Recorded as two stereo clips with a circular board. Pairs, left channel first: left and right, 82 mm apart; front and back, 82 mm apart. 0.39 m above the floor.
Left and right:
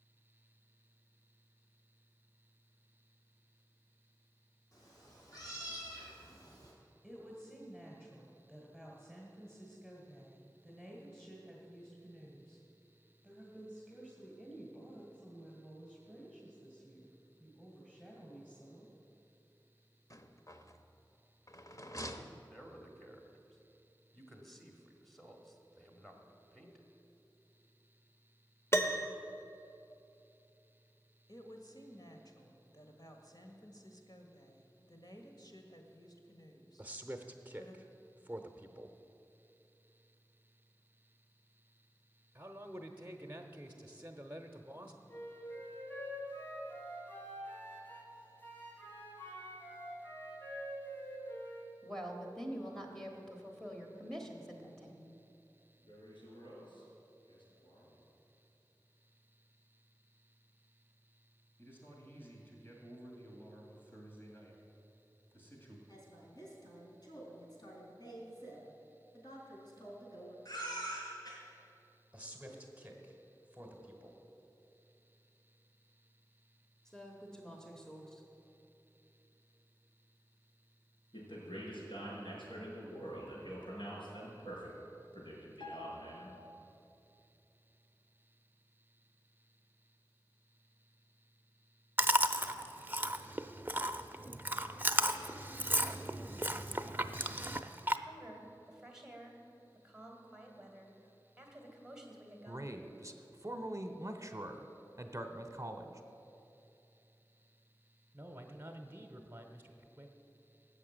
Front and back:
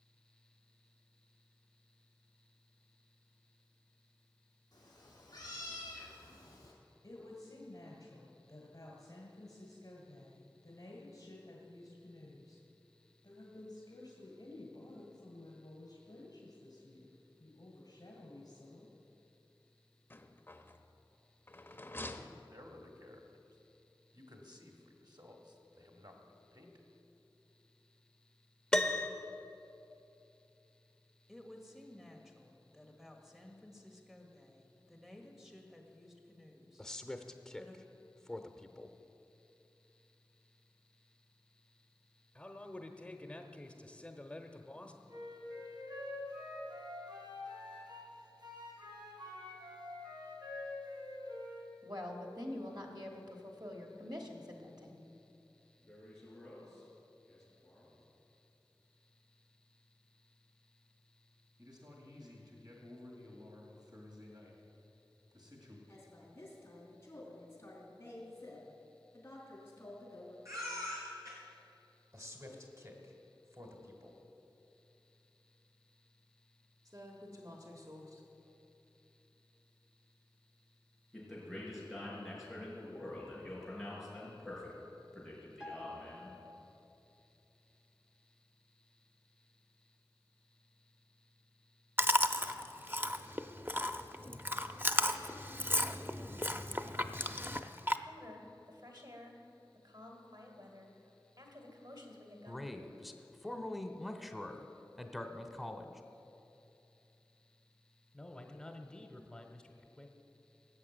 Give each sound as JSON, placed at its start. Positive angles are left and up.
{"t": 4.7, "sound": "a cat meowing", "azimuth_deg": 45, "distance_m": 4.0}
{"t": 7.0, "sound": "a woman speaking", "azimuth_deg": 5, "distance_m": 1.8}
{"t": 13.2, "sound": "a woman speaking", "azimuth_deg": 10, "distance_m": 2.5}
{"t": 20.1, "sound": "a rattle", "azimuth_deg": 55, "distance_m": 0.7}
{"t": 22.5, "sound": "a man speaking", "azimuth_deg": 175, "distance_m": 1.7}
{"t": 28.7, "sound": "a piano", "azimuth_deg": 75, "distance_m": 0.8}
{"t": 31.3, "sound": "a woman speaking", "azimuth_deg": 95, "distance_m": 1.7}
{"t": 36.8, "sound": "a man speaking", "azimuth_deg": -75, "distance_m": 0.8}
{"t": 42.4, "sound": "a man speaking", "azimuth_deg": -55, "distance_m": 0.9}
{"t": 45.1, "sound": "a flute", "azimuth_deg": 155, "distance_m": 3.0}
{"t": 51.8, "sound": "a woman speaking", "azimuth_deg": 175, "distance_m": 1.3}
{"t": 55.8, "sound": "a man speaking", "azimuth_deg": 85, "distance_m": 5.0}
{"t": 61.6, "sound": "a man speaking", "azimuth_deg": 155, "distance_m": 2.0}
{"t": 65.9, "sound": "a woman speaking", "azimuth_deg": 60, "distance_m": 4.0}
{"t": 70.5, "sound": "a baby crying", "azimuth_deg": 130, "distance_m": 4.5}
{"t": 72.1, "sound": "a man speaking", "azimuth_deg": -155, "distance_m": 1.8}
{"t": 76.8, "sound": "a woman speaking", "azimuth_deg": 170, "distance_m": 1.3}
{"t": 81.1, "sound": "a man speaking", "azimuth_deg": 90, "distance_m": 5.0}
{"t": 85.6, "sound": "a piano", "azimuth_deg": 95, "distance_m": 1.3}
{"t": 92.0, "sound": "chewing", "azimuth_deg": -135, "distance_m": 0.5}
{"t": 98.1, "sound": "a woman speaking", "azimuth_deg": -170, "distance_m": 2.5}
{"t": 102.5, "sound": "a man speaking", "azimuth_deg": -90, "distance_m": 0.9}
{"t": 108.1, "sound": "a man speaking", "azimuth_deg": -70, "distance_m": 0.9}